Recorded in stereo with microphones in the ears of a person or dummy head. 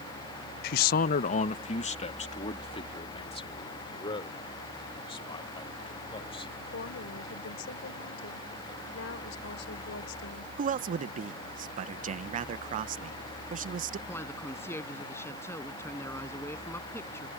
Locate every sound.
0.6 s a man speaking: 60° left (ahead or behind); by 6.5 s 30° left (ahead or behind)
6.7 s a woman speaking: 80° left
10.6 s a man speaking: 35° right (ahead or behind)
14.1 s a woman speaking: 20° left (ahead or behind)